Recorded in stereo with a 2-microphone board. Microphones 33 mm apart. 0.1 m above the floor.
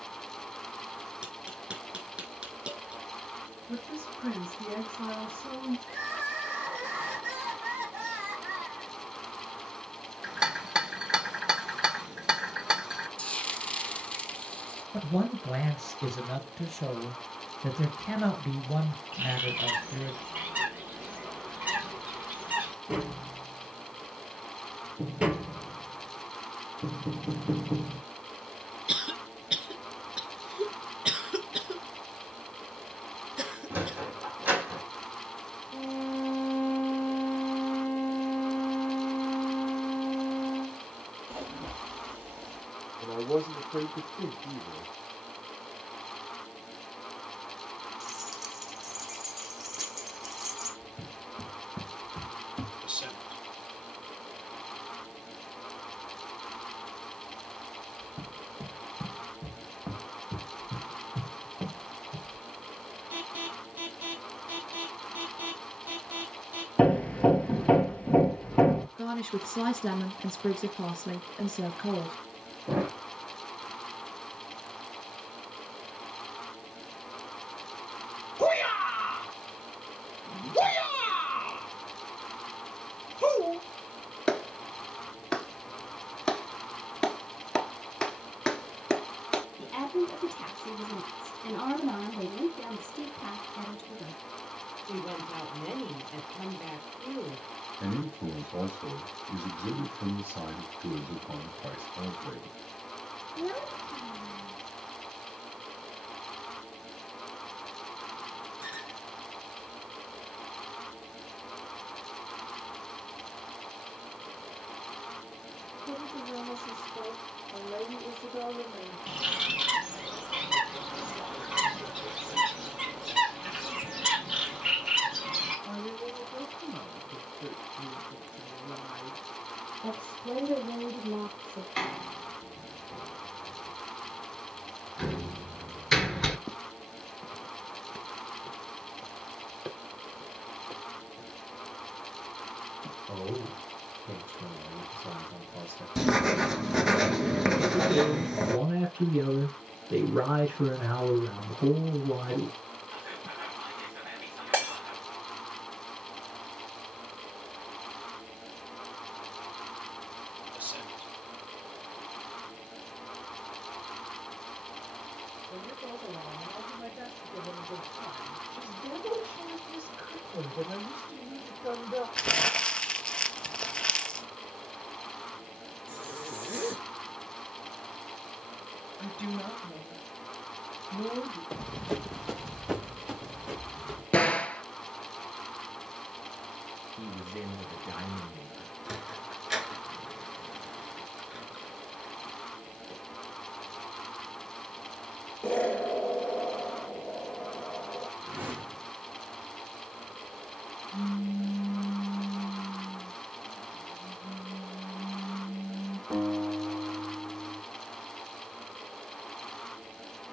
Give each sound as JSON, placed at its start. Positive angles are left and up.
{"t": 1.2, "sound": "tapping", "side_deg": -35, "distance_m": 3.0}
{"t": 3.7, "sound": "a woman speaking", "side_deg": -75, "distance_m": 4.0}
{"t": 5.9, "sound": "crying", "side_deg": -70, "distance_m": 3.5}
{"t": 10.2, "sound": "a rattle", "side_deg": -20, "distance_m": 0.6}
{"t": 13.2, "sound": "frying", "side_deg": 30, "distance_m": 1.3}
{"t": 14.9, "sound": "a man speaking", "side_deg": 10, "distance_m": 1.6}
{"t": 19.1, "sound": "a bird", "side_deg": -60, "distance_m": 1.9}
{"t": 22.9, "sound": "tapping", "side_deg": -30, "distance_m": 1.3}
{"t": 28.9, "sound": "a cough", "side_deg": -25, "distance_m": 1.2}
{"t": 33.7, "sound": "a sliding door", "side_deg": -65, "distance_m": 3.0}
{"t": 35.7, "sound": "a violin", "side_deg": 40, "distance_m": 0.8}
{"t": 41.3, "sound": "a splash", "side_deg": -85, "distance_m": 5.0}
{"t": 43.0, "sound": "a man speaking", "side_deg": -60, "distance_m": 4.0}
{"t": 48.0, "sound": "keys jangling", "side_deg": -15, "distance_m": 3.5}
{"t": 50.8, "sound": "footsteps", "side_deg": -5, "distance_m": 2.0}
{"t": 52.8, "sound": "a man speaking", "side_deg": -35, "distance_m": 2.5}
{"t": 58.0, "sound": "footsteps", "side_deg": -30, "distance_m": 2.5}
{"t": 63.1, "sound": "an alarm", "side_deg": -65, "distance_m": 3.0}
{"t": 66.8, "sound": "hammering", "side_deg": 40, "distance_m": 0.9}
{"t": 69.0, "sound": "a woman speaking", "side_deg": 10, "distance_m": 1.4}
{"t": 72.7, "sound": "a thud", "side_deg": -70, "distance_m": 4.0}
{"t": 78.4, "sound": "a shout", "side_deg": 30, "distance_m": 1.6}
{"t": 84.3, "sound": "a clap", "side_deg": 20, "distance_m": 1.0}
{"t": 89.6, "sound": "a woman speaking", "side_deg": 10, "distance_m": 2.0}
{"t": 94.9, "sound": "a woman speaking", "side_deg": -10, "distance_m": 2.5}
{"t": 97.8, "sound": "a man speaking", "side_deg": -65, "distance_m": 3.5}
{"t": 103.4, "sound": "a child speaking", "side_deg": 25, "distance_m": 0.7}
{"t": 108.6, "sound": "a clink", "side_deg": -65, "distance_m": 2.5}
{"t": 115.6, "sound": "a woman speaking", "side_deg": -15, "distance_m": 2.5}
{"t": 119.1, "sound": "a bird", "side_deg": -25, "distance_m": 2.5}
{"t": 125.7, "sound": "a woman speaking", "side_deg": -40, "distance_m": 1.9}
{"t": 129.8, "sound": "a woman speaking", "side_deg": -60, "distance_m": 2.5}
{"t": 131.8, "sound": "a door slam", "side_deg": 10, "distance_m": 1.3}
{"t": 136.5, "sound": "footsteps", "side_deg": 15, "distance_m": 0.7}
{"t": 143.1, "sound": "a man speaking", "side_deg": -70, "distance_m": 5.0}
{"t": 146.0, "sound": "writing", "side_deg": -15, "distance_m": 0.8}
{"t": 147.6, "sound": "a man speaking", "side_deg": -55, "distance_m": 3.0}
{"t": 152.9, "sound": "whispering", "side_deg": -65, "distance_m": 3.5}
{"t": 154.5, "sound": "breaking glass", "side_deg": -85, "distance_m": 5.0}
{"t": 160.6, "sound": "a man speaking", "side_deg": -50, "distance_m": 3.0}
{"t": 165.5, "sound": "a woman speaking", "side_deg": -65, "distance_m": 3.0}
{"t": 168.5, "sound": "a woman speaking", "side_deg": -60, "distance_m": 4.5}
{"t": 172.2, "sound": "crumpling", "side_deg": 30, "distance_m": 0.6}
{"t": 175.9, "sound": "a zipper", "side_deg": -75, "distance_m": 3.5}
{"t": 179.0, "sound": "a woman speaking", "side_deg": 30, "distance_m": 1.9}
{"t": 181.5, "sound": "running footsteps", "side_deg": 45, "distance_m": 0.6}
{"t": 184.1, "sound": "a gunshot", "side_deg": 35, "distance_m": 0.6}
{"t": 187.0, "sound": "a man speaking", "side_deg": -20, "distance_m": 1.6}
{"t": 188.9, "sound": "a sliding door", "side_deg": -10, "distance_m": 0.9}
{"t": 195.4, "sound": "an explosion", "side_deg": 35, "distance_m": 1.5}
{"t": 198.2, "sound": "a whoosh", "side_deg": -65, "distance_m": 3.0}
{"t": 200.9, "sound": "a pop", "side_deg": 40, "distance_m": 1.4}
{"t": 206.1, "sound": "a guitar", "side_deg": -75, "distance_m": 5.0}